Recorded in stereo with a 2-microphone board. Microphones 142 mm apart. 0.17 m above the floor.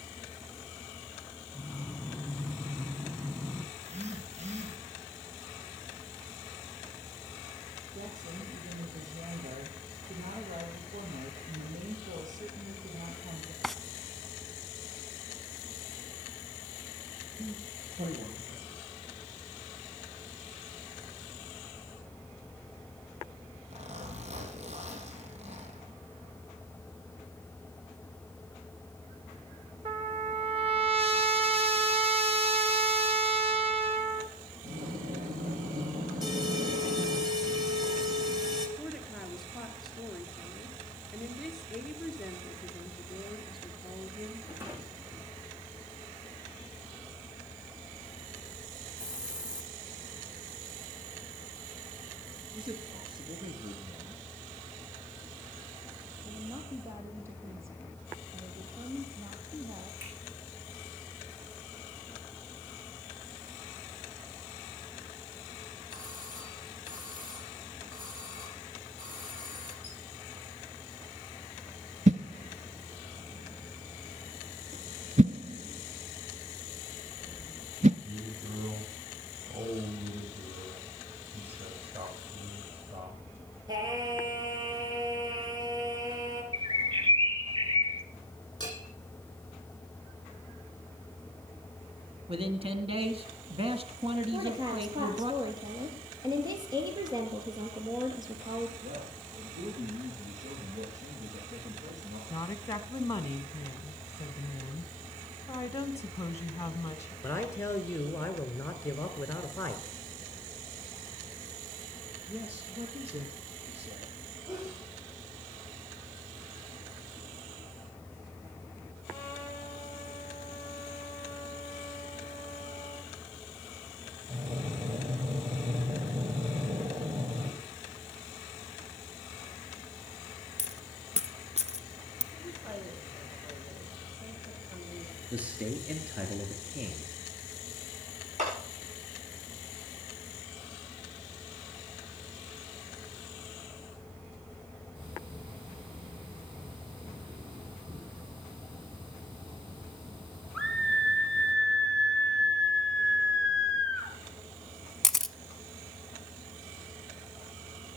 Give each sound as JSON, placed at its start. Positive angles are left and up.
{"t": 1.5, "sound": "breathing", "side_deg": 5, "distance_m": 1.5}
{"t": 3.8, "sound": "a phone buzzing", "side_deg": -50, "distance_m": 4.0}
{"t": 7.9, "sound": "a woman speaking", "side_deg": -65, "distance_m": 6.0}
{"t": 13.6, "sound": "a drawer", "side_deg": 0, "distance_m": 0.5}
{"t": 17.4, "sound": "a man speaking", "side_deg": -40, "distance_m": 6.5}
{"t": 23.7, "sound": "a zipper", "side_deg": -50, "distance_m": 4.0}
{"t": 29.9, "sound": "a trumpet", "side_deg": -45, "distance_m": 2.5}
{"t": 34.6, "sound": "breathing", "side_deg": -75, "distance_m": 5.0}
{"t": 36.2, "sound": "an alarm", "side_deg": -30, "distance_m": 3.0}
{"t": 38.8, "sound": "a woman speaking", "side_deg": 0, "distance_m": 2.5}
{"t": 44.4, "sound": "a rattle", "side_deg": -15, "distance_m": 5.5}
{"t": 49.0, "sound": "a hiss", "side_deg": -25, "distance_m": 2.5}
{"t": 52.5, "sound": "a man speaking", "side_deg": -35, "distance_m": 3.5}
{"t": 56.2, "sound": "a woman speaking", "side_deg": -20, "distance_m": 4.0}
{"t": 60.0, "sound": "a finger snap", "side_deg": -15, "distance_m": 8.5}
{"t": 65.9, "sound": "a doorbell", "side_deg": -75, "distance_m": 8.0}
{"t": 69.8, "sound": "a squeak", "side_deg": 15, "distance_m": 8.5}
{"t": 72.1, "sound": "a whoosh", "side_deg": -60, "distance_m": 0.7}
{"t": 78.0, "sound": "a man speaking", "side_deg": -45, "distance_m": 8.0}
{"t": 83.7, "sound": "singing", "side_deg": -30, "distance_m": 4.5}
{"t": 86.5, "sound": "a bird", "side_deg": -35, "distance_m": 1.5}
{"t": 88.6, "sound": "a bell", "side_deg": 30, "distance_m": 8.5}
{"t": 92.3, "sound": "a man speaking", "side_deg": -40, "distance_m": 2.0}
{"t": 94.3, "sound": "a woman speaking", "side_deg": -30, "distance_m": 4.5}
{"t": 98.8, "sound": "a man speaking", "side_deg": -60, "distance_m": 6.5}
{"t": 102.3, "sound": "a woman speaking", "side_deg": 20, "distance_m": 1.0}
{"t": 107.2, "sound": "a man speaking", "side_deg": 20, "distance_m": 2.0}
{"t": 112.3, "sound": "a man speaking", "side_deg": -45, "distance_m": 5.0}
{"t": 114.5, "sound": "a sneeze", "side_deg": -5, "distance_m": 8.0}
{"t": 119.1, "sound": "a trumpet", "side_deg": 15, "distance_m": 4.0}
{"t": 124.3, "sound": "breathing", "side_deg": -40, "distance_m": 3.0}
{"t": 130.6, "sound": "a dropped coin", "side_deg": -50, "distance_m": 0.7}
{"t": 132.3, "sound": "a woman speaking", "side_deg": -10, "distance_m": 9.5}
{"t": 135.3, "sound": "a man speaking", "side_deg": -10, "distance_m": 2.5}
{"t": 138.4, "sound": "a clap", "side_deg": -60, "distance_m": 8.0}
{"t": 144.9, "sound": "ticking", "side_deg": -35, "distance_m": 5.0}
{"t": 150.5, "sound": "a scream", "side_deg": 5, "distance_m": 3.0}
{"t": 155.0, "sound": "a camera shutter", "side_deg": 0, "distance_m": 0.7}